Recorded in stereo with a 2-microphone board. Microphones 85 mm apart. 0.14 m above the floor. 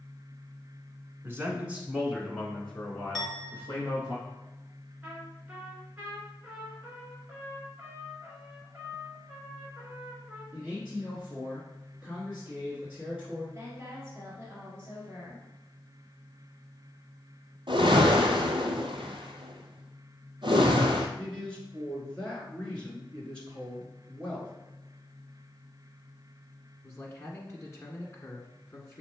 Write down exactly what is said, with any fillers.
Resentment smoldered among them for a while, to flame out vi- In eighteen oh four, Congress gave a territorial Then Giles felt that all was over. It is for that reason it is called wealth. It was like having to determine a curve from three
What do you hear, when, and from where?
1.2 s a man speaking: 25° right (ahead or behind), 1.1 m; by 4.2 s 35° left (ahead or behind), 1.6 m
3.1 s a clink: 5° left (ahead or behind), 0.9 m
5.0 s a trumpet: 15° right (ahead or behind), 1.8 m
10.5 s a man speaking: 10° right (ahead or behind), 1.9 m
13.5 s a woman speaking: 25° right (ahead or behind), 1.7 m
17.7 s a whoosh: 80° right, 0.8 m
21.2 s a man speaking: 15° left (ahead or behind), 1.9 m
26.8 s a man speaking: 35° left (ahead or behind), 1.3 m